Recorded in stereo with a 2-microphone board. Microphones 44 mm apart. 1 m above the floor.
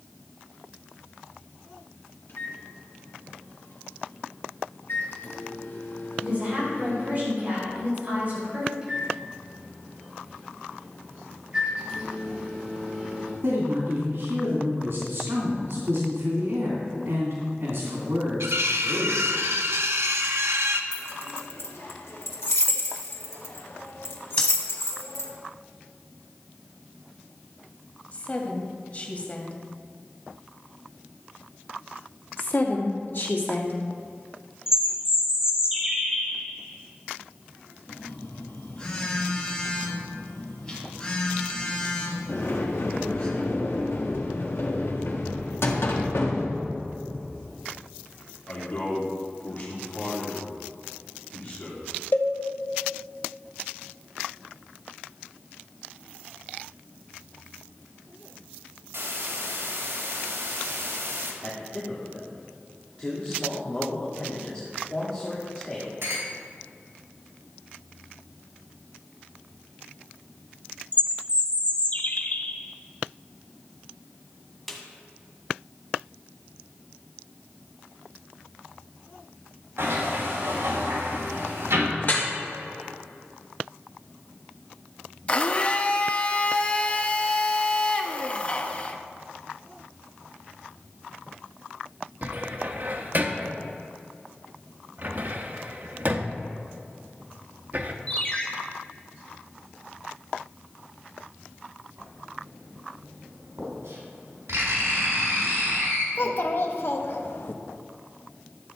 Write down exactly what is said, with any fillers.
It is a half-bred Persian cat, and its eyes are perfect. They did not even hear the whispers of stones whizzing through the air, and as for words, words. Seven, she said. Seven, she said. At the tip of them, two small mobile appendages form a sort of tail. Victory fail.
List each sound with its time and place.
2.3 s a microwave: 55° left (ahead or behind), 1.4 m
6.2 s a woman speaking: 40° right (ahead or behind), 4 m
8.8 s a microwave: 20° right (ahead or behind), 4 m
13.4 s a woman speaking: 70° right (ahead or behind), 2.5 m
18.4 s cutlery clinking: 80° right, 0.8 m
20.9 s keys jangling: 75° left (ahead or behind), 1.4 m
24.4 s breathing: 20° left (ahead or behind), 3.5 m
28.1 s a woman speaking: 35° left (ahead or behind), 1.7 m
32.4 s a woman speaking: 60° left (ahead or behind), 1.9 m
34.7 s a bird: 15° right (ahead or behind), 2.5 m
37.9 s a phone buzzing: 20° left (ahead or behind), 1.9 m
42.3 s a sliding door: 65° left (ahead or behind), 1.6 m
48.5 s a man speaking: 40° left (ahead or behind), 3 m
52.1 s a cowbell: 40° left (ahead or behind), 0.8 m
58.9 s a hiss: 75° right (ahead or behind), 1.8 m
61.4 s a man speaking: 15° left (ahead or behind), 2 m
66.0 s a clink: 65° right (ahead or behind), 2.5 m
70.9 s a bird: 35° left (ahead or behind), 0.8 m
74.7 s a snare drum: 5° left (ahead or behind), 1.5 m
79.8 s a sliding door: 75° right (ahead or behind), 2.5 m
82.0 s dripping: 40° left (ahead or behind), 2.5 m
85.3 s a blender: 25° left (ahead or behind), 0.6 m
92.2 s a cupboard door: 45° right (ahead or behind), 0.8 m
98.1 s a ringtone: 30° left (ahead or behind), 1.6 m
102.0 s writing: 85° right, 3.5 m
106.2 s a child speaking: 60° left (ahead or behind), 1.0 m